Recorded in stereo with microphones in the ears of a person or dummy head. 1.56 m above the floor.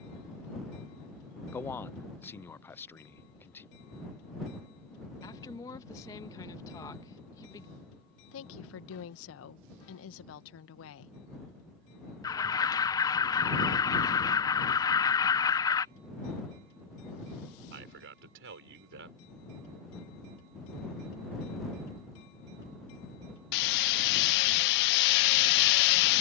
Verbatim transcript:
Go on, Signor Pastrini. Continue. After more of the same kind of talk, he began. Thank you for doing so, and Isabel turned away. I forgot to tell you that.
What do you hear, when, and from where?
1.5 s a man speaking: 15° left (ahead or behind)
5.2 s a woman speaking: 20° left (ahead or behind)
8.3 s a woman speaking: 70° left (ahead or behind)
12.2 s an alarm: 25° left (ahead or behind)
17.7 s a man speaking: 75° right (ahead or behind)
23.5 s hammering: 55° left (ahead or behind)